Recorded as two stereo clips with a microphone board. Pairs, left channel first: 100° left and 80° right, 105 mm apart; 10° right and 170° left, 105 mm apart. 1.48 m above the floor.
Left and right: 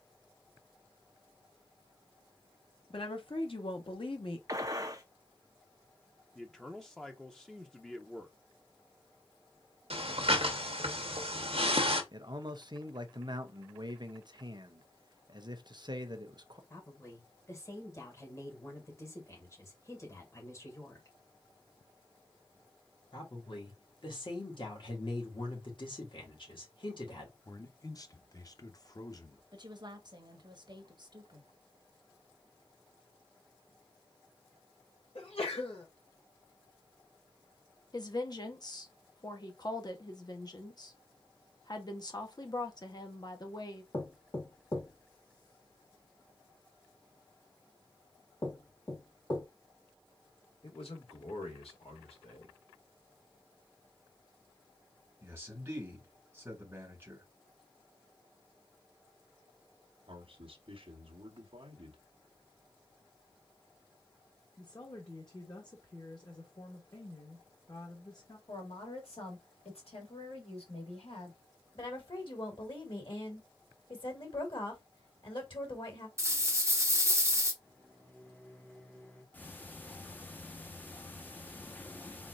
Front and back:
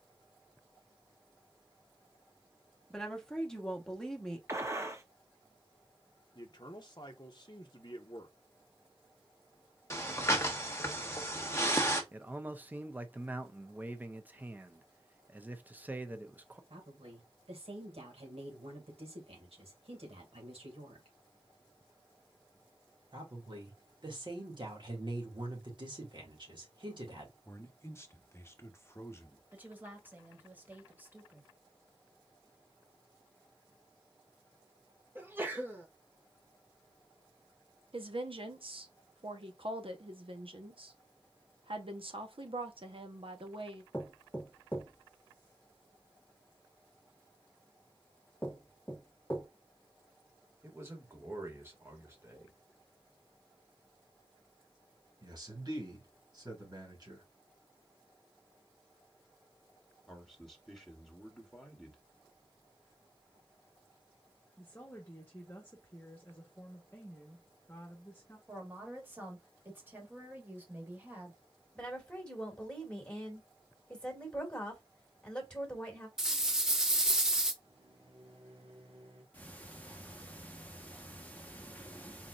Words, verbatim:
But I'm afraid you won't believe me. The eternal cycle seems to be at work. It almost seemed like the mountain waving its hand, as if to say that it was... Probably the same doubt had made one of the disadvantages hinted at by Mister York. Probably the same doubt had made one of the disadvantages hinted at. For an instant they stood frozen. But she was lapsing into a state of stupor. His vengeance, for he called it his vengeance, had been softly brought to him by the wave. It was a glorious August day. Yes, indeed, said the manager. Our suspicions were divided. The solar deity thus appears as a form of Anu, god of the sky. For a moderate sum, its temporary use may be had. But I'm afraid you won't believe me, and he suddenly broke off and looked toward the white house.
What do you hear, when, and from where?
2.9 s a woman speaking: 70° left, 1.2 m
4.5 s a gunshot: 130° right, 1.0 m
6.3 s a man speaking: 15° left, 0.7 m
9.9 s breathing: 75° right, 1.2 m
12.1 s a man speaking: 120° right, 0.8 m
16.7 s a woman speaking: 160° left, 2.5 m
23.1 s a woman speaking: 135° left, 2 m
27.4 s a man speaking: 50° left, 1.0 m
29.5 s a woman speaking: 120° right, 1.5 m
35.1 s a sneeze: 100° left, 1.8 m
37.9 s a woman speaking: 145° left, 1.1 m
43.9 s knocking: 55° left, 1.9 m
50.6 s a man speaking: 105° left, 2 m
55.2 s a man speaking: 150° right, 2 m
60.1 s a man speaking: 100° right, 1.3 m
64.6 s a woman speaking: 55° left, 1.2 m
68.5 s a woman speaking: 100° left, 2.5 m
71.8 s a woman speaking: 70° left, 2 m
76.2 s a rattle: 110° right, 1.2 m
77.6 s a microwave: 170° left, 1.5 m
79.3 s ticking: 45° left, 1.0 m